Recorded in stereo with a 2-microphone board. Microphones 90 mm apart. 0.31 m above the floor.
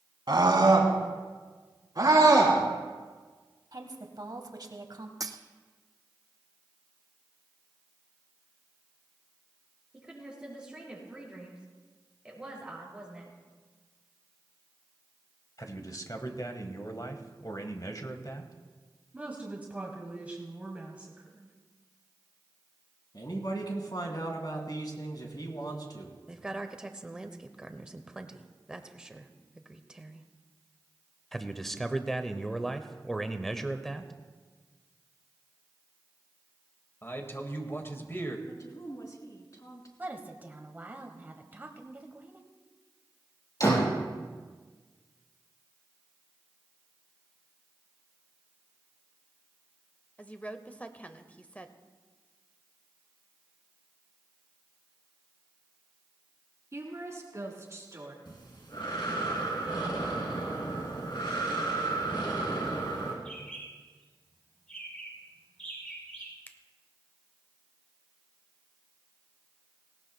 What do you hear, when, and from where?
0.3 s a scream: 60° right (ahead or behind), 2.5 m; by 2.6 s 50° right (ahead or behind), 5.5 m
3.7 s a woman speaking: 50° right (ahead or behind), 1.5 m
5.2 s a dropped coin: 45° right (ahead or behind), 1.0 m
9.9 s a woman speaking: 10° right (ahead or behind), 5.5 m
15.6 s a man speaking: 45° left (ahead or behind), 1.4 m
19.1 s a woman speaking: 15° right (ahead or behind), 1.5 m
23.1 s a man speaking: 50° left (ahead or behind), 2.5 m
26.3 s a woman speaking: 10° right (ahead or behind), 0.8 m
31.3 s a man speaking: 5° left (ahead or behind), 0.8 m
37.0 s a man speaking: 30° left (ahead or behind), 1.5 m
38.5 s a woman speaking: 40° left (ahead or behind), 3 m
40.0 s a woman speaking: 20° right (ahead or behind), 1.2 m
43.6 s a door slam: 45° left (ahead or behind), 5 m
50.2 s a woman speaking: 15° left (ahead or behind), 0.8 m
56.7 s a woman speaking: 35° right (ahead or behind), 3.5 m
58.2 s breathing: 60° left (ahead or behind), 3 m
63.2 s a bird: 10° left (ahead or behind), 6 m
66.5 s a finger snap: 25° left (ahead or behind), 0.8 m